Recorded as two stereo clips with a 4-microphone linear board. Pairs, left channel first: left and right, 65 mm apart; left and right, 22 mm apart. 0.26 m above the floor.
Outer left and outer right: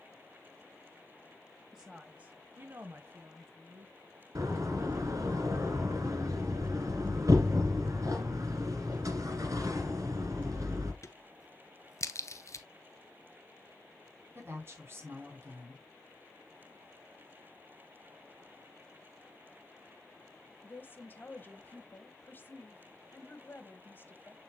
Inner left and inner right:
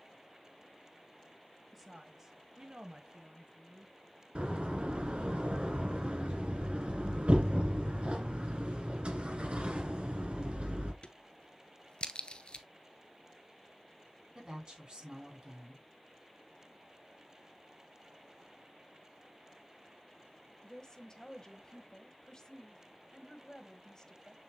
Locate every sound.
1.7 s a woman speaking: 5° right (ahead or behind), 1.0 m; by 3.9 s 50° right (ahead or behind), 1.7 m
4.3 s a door slam: 60° right (ahead or behind), 2.0 m
11.0 s a crack: 55° left (ahead or behind), 0.7 m
14.3 s a woman speaking: 40° right (ahead or behind), 3 m
20.6 s a woman speaking: 30° left (ahead or behind), 1.1 m